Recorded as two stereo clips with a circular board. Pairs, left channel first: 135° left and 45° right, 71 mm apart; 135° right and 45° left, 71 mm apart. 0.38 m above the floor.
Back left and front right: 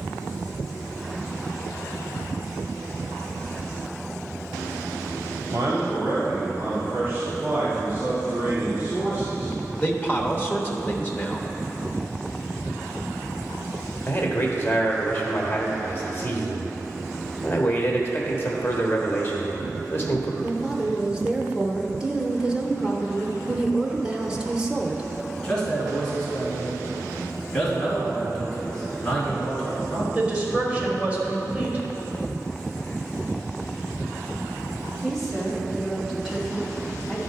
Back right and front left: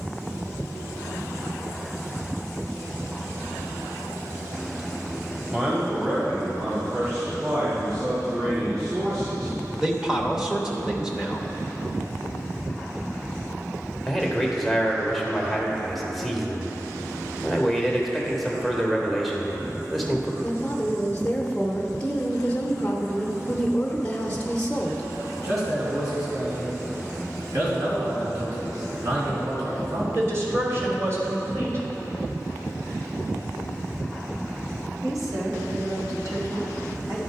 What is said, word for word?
Final record on fresh supply from subterranean sources. They pot all sorts of things now. I had a great desire to rush my hydroponics in season, and I waited, expecting some further revelation, listening for... My father was, therefore, dealing with his own property when he ordered the house to be sold. Just as it was expected. Just another not the destruction was complete. He said,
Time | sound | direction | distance
5.5 | a man speaking | 20° right | 2 m
9.8 | a man speaking | 115° left | 0.9 m
14.1 | a man speaking | 140° left | 1.2 m
20.4 | a woman speaking | 110° right | 0.8 m
25.4 | a man speaking | 60° left | 3 m
30.1 | a woman speaking | 15° left | 1.8 m
35.0 | a woman speaking | 50° left | 2.5 m